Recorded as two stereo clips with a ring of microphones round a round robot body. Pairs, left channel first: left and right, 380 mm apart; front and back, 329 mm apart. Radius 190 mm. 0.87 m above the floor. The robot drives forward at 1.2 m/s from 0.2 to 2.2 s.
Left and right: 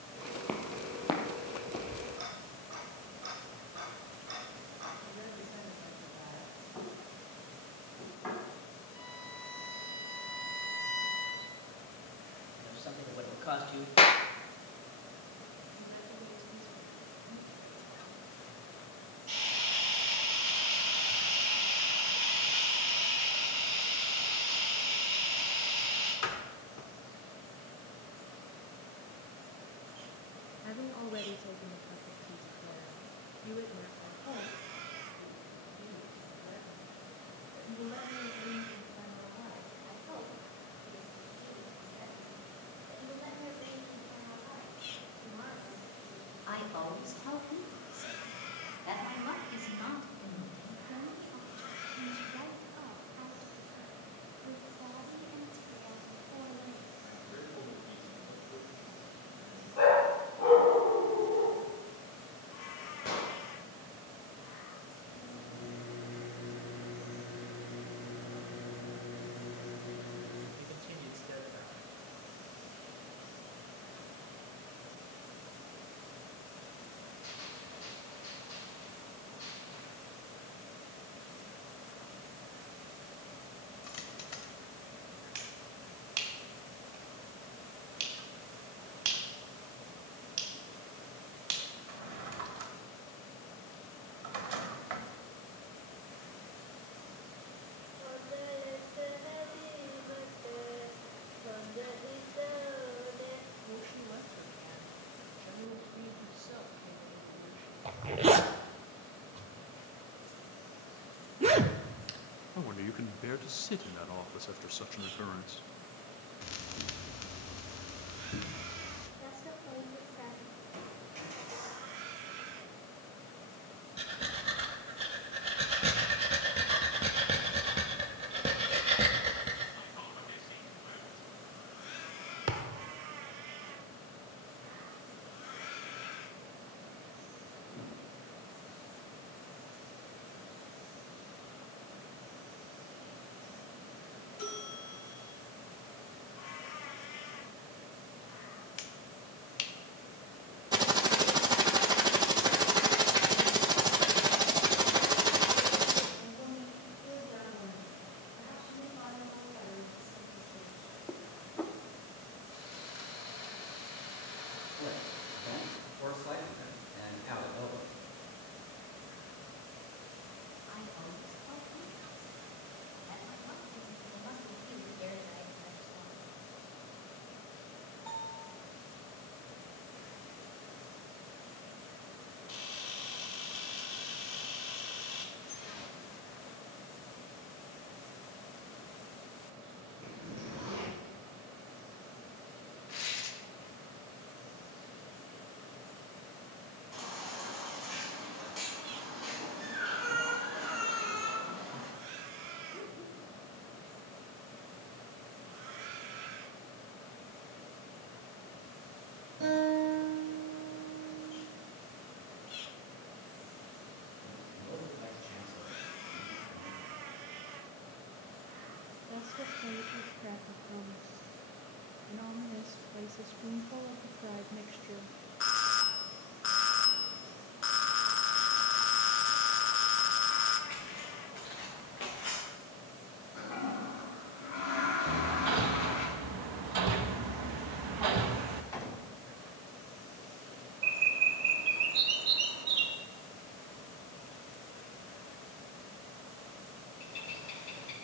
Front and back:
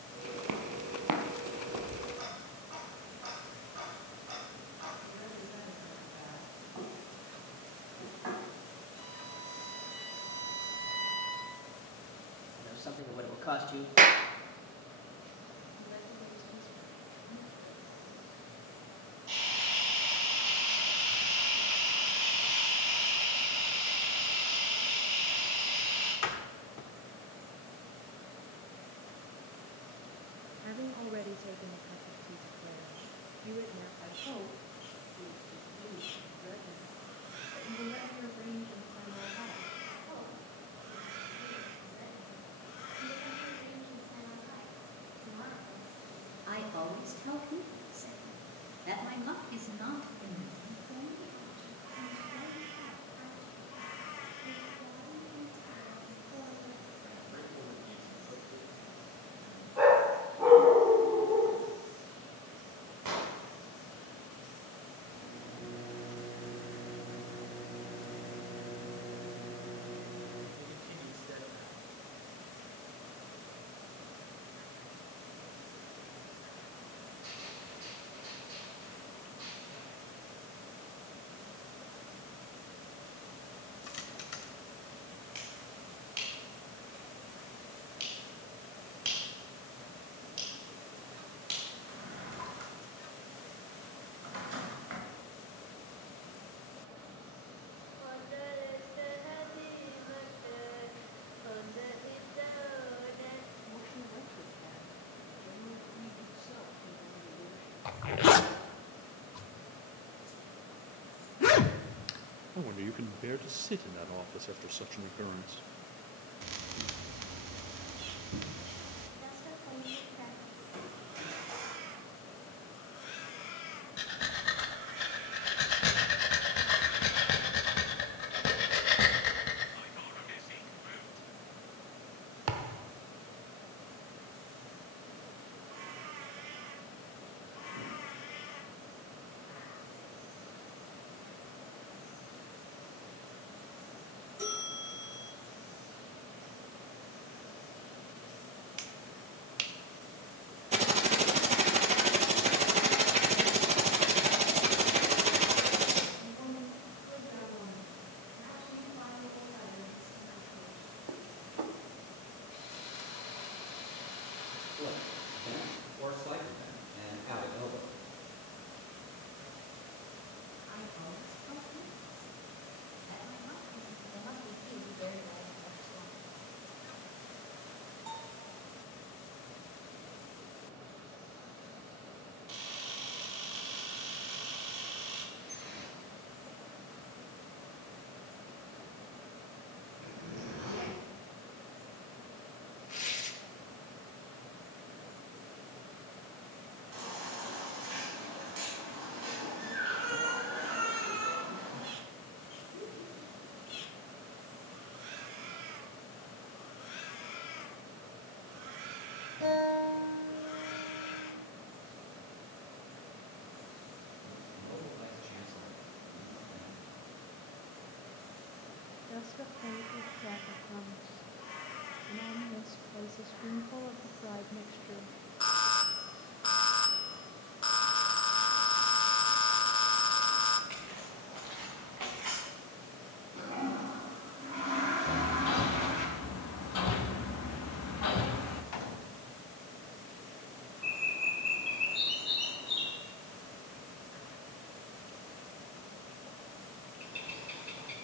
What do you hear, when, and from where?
0.5 s footsteps: 175° left, 1.3 m; by 2.1 s 160° left, 1.9 m
2.2 s ticking: 135° right, 5.5 m
5.0 s a woman speaking: 165° right, 6.5 m
6.8 s knocking: 175° left, 5.5 m
8.9 s a violin: 175° right, 7.5 m
12.6 s a man speaking: 80° left, 2 m
14.0 s a clap: 150° left, 0.6 m
15.8 s a woman speaking: 40° right, 1.6 m
19.3 s a camera shutter: 160° right, 8.5 m
26.2 s a door slam: 35° left, 1.7 m
30.6 s a woman speaking: 135° left, 0.6 m
34.0 s a woman speaking: 90° left, 2 m
39.9 s a woman speaking: 170° right, 5 m
46.5 s a woman speaking: 115° left, 2 m
50.9 s a woman speaking: 120° right, 1.4 m
57.0 s a man speaking: 150° left, 4.5 m
59.8 s a dog barking: 95° left, 7 m
63.0 s an explosion: 160° left, 4 m
65.0 s a microwave: 165° left, 4 m
70.6 s a man speaking: 130° right, 1.1 m
77.2 s a gunshot: 165° left, 8 m
83.8 s a dropped coin: 50° left, 1.9 m
85.3 s a finger snap: 110° right, 2.5 m
91.9 s a drawer: 115° right, 1.5 m
98.0 s singing: 165° right, 1.1 m
103.5 s a woman speaking: 75° right, 1.3 m
107.8 s a zipper: 20° right, 0.6 m
112.5 s a man speaking: 115° left, 0.5 m
116.4 s a thud: 145° left, 1.0 m
119.2 s a woman speaking: 175° left, 2.5 m
120.7 s crushing: 165° right, 2.5 m
124.0 s breathing: 15° right, 1.3 m
129.8 s whispering: 20° left, 0.7 m
132.5 s a thud: 150° right, 0.9 m
137.7 s a whoosh: 155° left, 4.5 m
144.4 s a bell: 100° left, 4 m
148.8 s a finger snap: 135° left, 0.9 m
150.7 s typing on a keyboard: 150° right, 0.8 m
156.2 s a woman speaking: 165° left, 5 m
161.1 s dishes clattering: 175° left, 1.2 m
162.5 s sawing: 35° left, 3 m
164.8 s a man speaking: 110° left, 4 m
170.7 s a woman speaking: 135° left, 5.5 m
174.0 s a woman speaking: 75° left, 3.5 m
178.1 s a bell: 175° left, 3 m
182.5 s a camera shutter: 150° left, 2.0 m
185.3 s dripping: 120° left, 3.5 m
190.0 s a zipper: 165° right, 6.5 m
192.9 s tearing paper: 65° left, 1.5 m
196.9 s a baby crying: straight behind, 5.5 m
202.7 s laughter: 15° left, 3 m
209.4 s a guitar: 140° right, 8 m
214.2 s a man speaking: 155° right, 8 m
219.1 s a woman speaking: 55° right, 0.6 m
225.4 s a doorbell: 65° left, 0.8 m
230.7 s footsteps: 160° left, 5 m; by 232.4 s 150° left, 5 m
233.3 s a toilet flushing: 110° left, 4.5 m
235.1 s hammering: 55° right, 1.0 m
238.7 s a door slam: 5° left, 1.9 m
240.8 s a bird: 90° right, 1.4 m
247.0 s a bird: 95° left, 3 m